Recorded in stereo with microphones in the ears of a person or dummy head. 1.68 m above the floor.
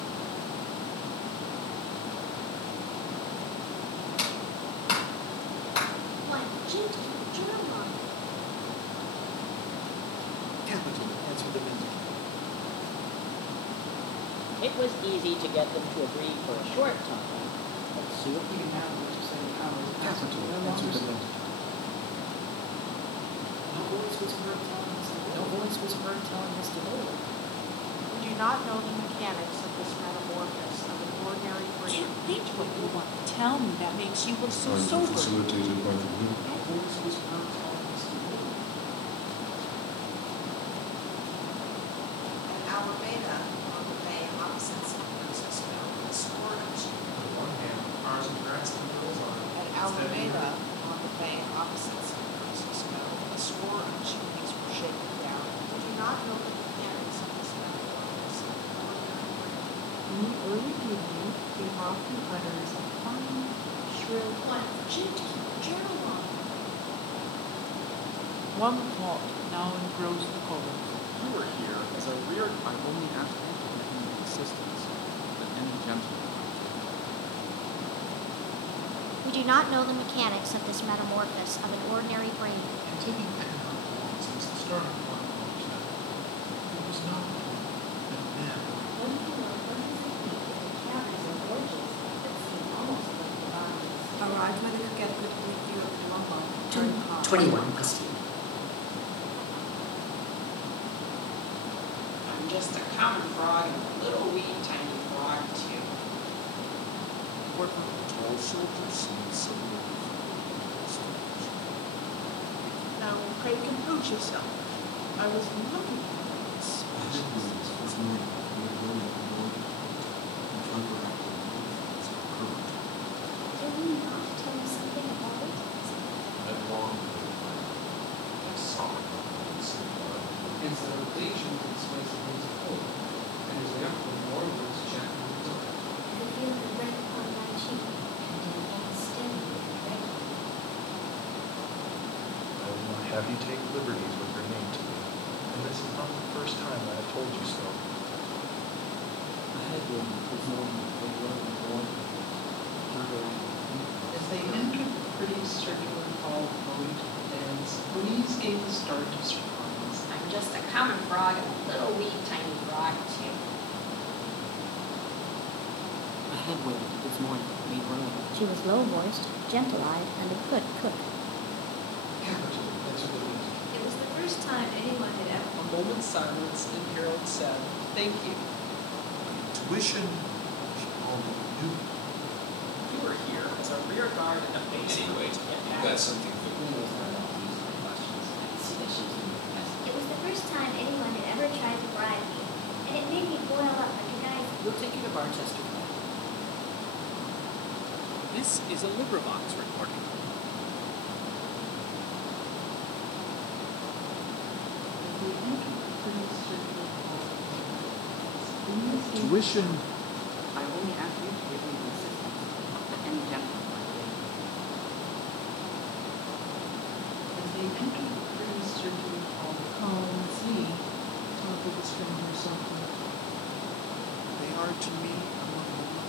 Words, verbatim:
Like gentle German. Capital, answered the mendicant. It was easy to get them to agree for a short time, but soon you can have what you say hours. Capital, answered the mendicant. No voice was heard telling us to No voice was heard telling us to hold. We do not know the mechanics of this metamorphosis of an ordinary brain. Can't think what you want to tell me that makes you look so sober. Facilitated by the moon. No voice was heard telling us to hold. And Alameda, on the bay opposite San Francisco, the sport of cheap. On the one hand, cars and grass and hills are. At Alameda, on the bay opposite San Francisco, a score of chimneys were shaken down. We do not know the mechanics of this metamorphosis of an ordinary brain. In the early evening came off the utters a fine, shrill, one gentle German. One thought now engrossed the chorus. You were here as a weird. I only asked you to give me assistance than any gentleman. We do not know the mechanics of this metamorphosis of an ordinary brain. And taking economic law since the start of modern knowledge that it was not known that men. When you were learning to eat in the cabins and gorges that seemed almost like the bodies. Arrived when they could get a good view of the Lombard during the hall. Twenty-one question. I'm just a common frog and a little wee tiny frog too. What are the tall soldiers seen so Now, pray compose yourself. I was looking at this. Can you not tell me something about it? That long I saw it. Instead of legion, it's ways of things full. And as therefore more words gently took. I feel the red upon my cheek, and it hangs steady and regular. I will not have you take liberties with your name to me, and this is not the first time I have told you so. I had been performed a love and born, as they entered the pretty circular hall owing to the dance, Louise gave a start of surprise. I'm just a common frog and a little wee tiny frog too. A head wind this morning made room. She was low-voiced, gentle-eyed, and a good cook. Capital, answered the mendicant. It was the first time anyone had ever. A moment's silence, and Harold said, "Thank you." Tuition, she only knew. You were here as a rear guard and a base. Anyways, you got something for me. It was the first time anyone had ever tried to bribe me, and it made me boil up like a guy. We'll take you to Barchester. This is a LibriVox recording. Tuition. I only ask you to give me the assistance of any gentleman like this. As they entered the pretty circular hall, calm and see, talked with the stranger softly. They are to me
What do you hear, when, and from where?
4.2 s a clap: 40° left (ahead or behind), 6.5 m
6.2 s a woman speaking: 65° right (ahead or behind), 1.3 m
10.7 s a man speaking: 50° left (ahead or behind), 1.5 m
14.6 s a man speaking: 45° left (ahead or behind), 0.6 m
18.5 s a man speaking: 25° right (ahead or behind), 2.5 m
20.0 s a man speaking: 30° right (ahead or behind), 1.1 m
23.7 s a man speaking: 20° right (ahead or behind), 4 m
25.3 s a man speaking: 15° right (ahead or behind), 1.8 m
28.1 s a woman speaking: 5° right (ahead or behind), 1.7 m
31.9 s a woman speaking: 30° left (ahead or behind), 0.8 m
34.5 s a man speaking: 60° left (ahead or behind), 1.8 m
36.4 s a man speaking: 20° left (ahead or behind), 7.5 m
42.5 s a woman speaking: 85° left, 5.5 m
47.2 s a man speaking: 80° left, 6.5 m
49.5 s a woman speaking: 35° right (ahead or behind), 1.2 m
55.7 s a woman speaking: 65° left (ahead or behind), 2.5 m
60.1 s a woman speaking: 20° right (ahead or behind), 0.9 m
64.4 s a woman speaking: 70° left (ahead or behind), 4.5 m
68.5 s a woman speaking: 15° right (ahead or behind), 1.0 m
71.1 s a man speaking: 40° right (ahead or behind), 1.1 m
72.6 s a man speaking: 80° left, 0.9 m
79.2 s a woman speaking: 60° right (ahead or behind), 0.5 m
82.8 s a man speaking: 45° right (ahead or behind), 2.5 m
89.0 s a woman speaking: 30° right (ahead or behind), 2.5 m
94.2 s a woman speaking: 55° right (ahead or behind), 0.9 m
96.7 s a man speaking: 85° left, 5 m
102.3 s a woman speaking: 50° left (ahead or behind), 4 m
107.5 s a man speaking: 50° left (ahead or behind), 1.4 m
113.0 s a woman speaking: 75° left (ahead or behind), 2 m
116.9 s a man speaking: 60° left (ahead or behind), 2.5 m
123.6 s a woman speaking: 30° left (ahead or behind), 3.5 m
126.4 s a man speaking: 25° right (ahead or behind), 7 m
130.6 s a man speaking: 20° left (ahead or behind), 3 m
136.1 s a woman speaking: 15° left (ahead or behind), 8 m
142.6 s a man speaking: centre (ahead or behind), 1.8 m
149.5 s a man speaking: 20° left (ahead or behind), 1.4 m
154.1 s a woman speaking: 5° left (ahead or behind), 7 m
160.1 s a woman speaking: centre (ahead or behind), 4 m
166.3 s a man speaking: centre (ahead or behind), 0.7 m
168.3 s a woman speaking: 50° right (ahead or behind), 0.7 m
172.2 s a man speaking: 50° left (ahead or behind), 5 m
173.7 s a woman speaking: 80° left, 3.5 m
175.6 s a woman speaking: 45° left (ahead or behind), 1.7 m
179.2 s a man speaking: 65° right (ahead or behind), 1.3 m
182.9 s a man speaking: 80° left, 4 m
184.9 s a man speaking: 55° left (ahead or behind), 6.5 m
186.6 s a man speaking: 15° right (ahead or behind), 3 m
189.8 s a woman speaking: 50° left (ahead or behind), 4 m
194.6 s a man speaking: 15° left (ahead or behind), 1.5 m
198.3 s a man speaking: 50° left (ahead or behind), 0.6 m
205.0 s a woman speaking: 40° right (ahead or behind), 1.1 m
208.9 s a man speaking: 35° left (ahead or behind), 0.6 m
210.5 s a man speaking: 5° right (ahead or behind), 1.8 m
217.3 s a woman speaking: 10° left (ahead or behind), 4.5 m
219.7 s a woman speaking: 65° left (ahead or behind), 1.5 m
224.4 s a woman speaking: 45° left (ahead or behind), 0.6 m